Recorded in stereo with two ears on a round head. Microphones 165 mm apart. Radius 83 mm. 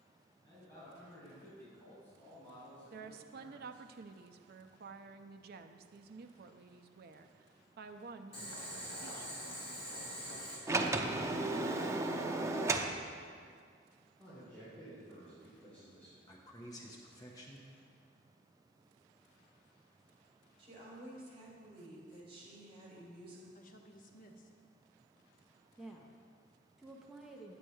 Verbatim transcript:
There are splendid opportunities for acquiring the gems these Newport ladies wear by one I praise his perfection. She always had believed that she had a musical. I shall be dismissed. Now, to apply it in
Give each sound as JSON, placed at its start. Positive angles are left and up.
{"t": 0.4, "sound": "a man speaking", "side_deg": 20, "distance_m": 4.5}
{"t": 2.9, "sound": "a woman speaking", "side_deg": -60, "distance_m": 0.6}
{"t": 8.3, "sound": "boiling", "side_deg": 35, "distance_m": 3.5}
{"t": 10.7, "sound": "a sliding door", "side_deg": -15, "distance_m": 0.6}
{"t": 14.2, "sound": "a man speaking", "side_deg": 10, "distance_m": 3.0}
{"t": 16.3, "sound": "a man speaking", "side_deg": 20, "distance_m": 0.9}
{"t": 20.6, "sound": "a woman speaking", "side_deg": -35, "distance_m": 3.5}
{"t": 23.6, "sound": "a woman speaking", "side_deg": 45, "distance_m": 1.0}
{"t": 25.8, "sound": "a woman speaking", "side_deg": 0, "distance_m": 0.8}